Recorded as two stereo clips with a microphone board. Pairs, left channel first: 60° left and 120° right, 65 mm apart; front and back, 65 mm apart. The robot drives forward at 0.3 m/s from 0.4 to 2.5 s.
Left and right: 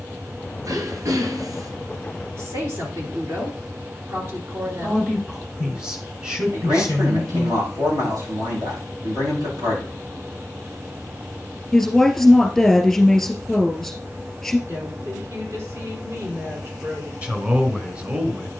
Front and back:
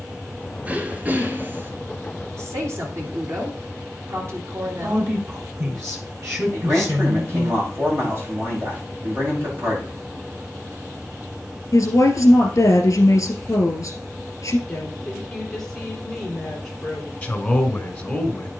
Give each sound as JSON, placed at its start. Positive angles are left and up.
{"t": 0.7, "sound": "throat clearing", "azimuth_deg": -115, "distance_m": 1.2}
{"t": 2.4, "sound": "a woman speaking", "azimuth_deg": -155, "distance_m": 2.5}
{"t": 4.8, "sound": "a woman speaking", "azimuth_deg": 165, "distance_m": 2.0}
{"t": 6.5, "sound": "a man speaking", "azimuth_deg": -135, "distance_m": 6.0}
{"t": 11.7, "sound": "a woman speaking", "azimuth_deg": -30, "distance_m": 2.5}
{"t": 14.7, "sound": "a woman speaking", "azimuth_deg": -80, "distance_m": 4.0}
{"t": 17.2, "sound": "a man speaking", "azimuth_deg": -60, "distance_m": 1.5}